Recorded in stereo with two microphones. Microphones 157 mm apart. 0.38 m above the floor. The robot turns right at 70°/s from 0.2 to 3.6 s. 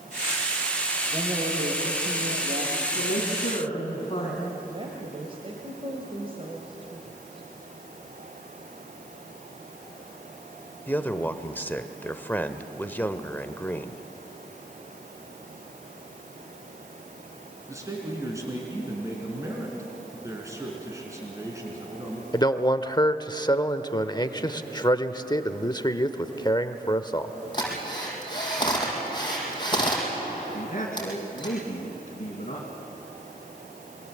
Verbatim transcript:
And then it is secure in the front. Afterwards, they compose themselves. The other walking stick, their friend, was younger and green. The state leaders may even make a merit of their surreptitious invasions of them. I don't want her to settle into an anxious, drudging state and lose her youth with caring for us all.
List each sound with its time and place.
1.1 s a man speaking: 170° left, 7 m; by 2.9 s 65° right, 7 m
3.0 s a woman speaking: 95° left, 3.5 m; by 4.5 s 140° left, 3.5 m
4.7 s a woman speaking: 40° right (ahead or behind), 2 m
10.9 s a man speaking: 10° left (ahead or behind), 1.0 m
17.7 s a man speaking: 20° right (ahead or behind), 4.5 m
22.3 s a man speaking: 25° left (ahead or behind), 0.8 m
27.5 s a drill: 30° left (ahead or behind), 6 m
30.5 s a man speaking: 45° left (ahead or behind), 3.5 m